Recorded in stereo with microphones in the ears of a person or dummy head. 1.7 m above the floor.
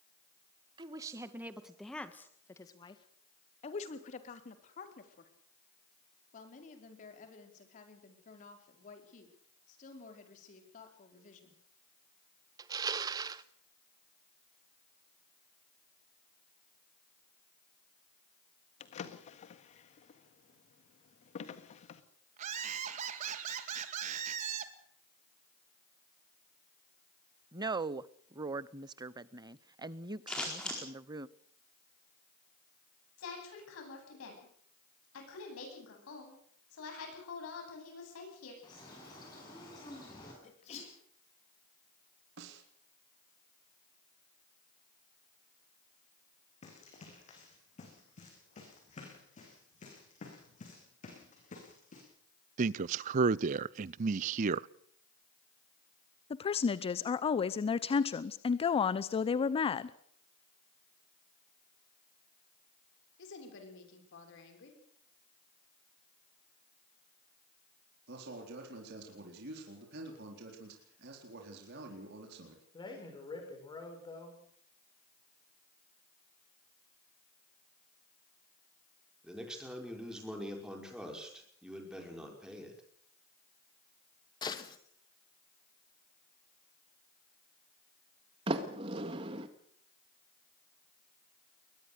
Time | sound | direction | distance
0.8 | a woman speaking | 25° right (ahead or behind) | 1.7 m
6.3 | a woman speaking | 50° left (ahead or behind) | 4.5 m
12.6 | crushing | 20° right (ahead or behind) | 0.8 m
18.8 | a drawer | 40° left (ahead or behind) | 1.6 m
22.4 | laughter | 45° right (ahead or behind) | 2.5 m
27.5 | a woman speaking | 25° right (ahead or behind) | 0.6 m
30.3 | scissors | 5° left (ahead or behind) | 4.5 m
33.2 | a woman speaking | 85° left | 10 m
38.6 | a bird | 25° left (ahead or behind) | 8.5 m
40.4 | a sneeze | 40° left (ahead or behind) | 7.5 m
42.4 | a snare drum | 70° right (ahead or behind) | 3 m
46.6 | running footsteps | 35° left (ahead or behind) | 6.5 m
52.6 | a man speaking | 50° right (ahead or behind) | 0.6 m
56.3 | a woman speaking | 30° left (ahead or behind) | 0.8 m
63.2 | a woman speaking | 70° left (ahead or behind) | 6.5 m
68.1 | a man speaking | 60° right (ahead or behind) | 4.5 m
72.7 | a man speaking | 25° left (ahead or behind) | 7.5 m
79.2 | a man speaking | centre (ahead or behind) | 5.5 m
84.4 | a gunshot | 25° left (ahead or behind) | 1.6 m
88.5 | a sliding door | 30° right (ahead or behind) | 1.9 m